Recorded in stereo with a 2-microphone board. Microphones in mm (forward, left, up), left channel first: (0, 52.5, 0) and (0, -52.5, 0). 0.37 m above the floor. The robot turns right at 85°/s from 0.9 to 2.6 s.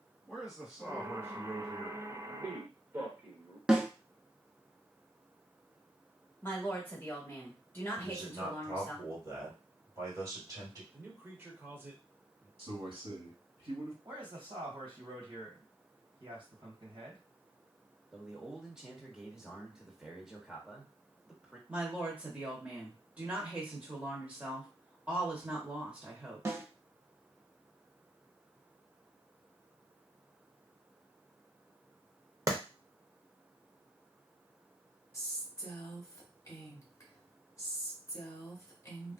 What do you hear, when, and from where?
0.3 s a man speaking: 175° left, 1.6 m; by 2.0 s 90° right, 1.6 m
2.1 s a man speaking: 20° right (ahead or behind), 0.8 m; by 3.6 s 25° right (ahead or behind), 0.8 m
3.7 s a snare drum: 5° right (ahead or behind), 0.6 m
6.4 s a woman speaking: 20° left (ahead or behind), 1.2 m
8.0 s a man speaking: 35° right (ahead or behind), 1.8 m
10.9 s a man speaking: 20° right (ahead or behind), 0.9 m
12.6 s a man speaking: 60° right (ahead or behind), 1.6 m
14.1 s a man speaking: 55° right (ahead or behind), 1.7 m
18.1 s a man speaking: 5° right (ahead or behind), 0.8 m
21.7 s a woman speaking: 15° right (ahead or behind), 1.0 m
26.4 s a snare drum: 25° right (ahead or behind), 0.9 m
32.5 s a clap: 30° right (ahead or behind), 0.7 m
35.1 s a woman speaking: 30° left (ahead or behind), 1.2 m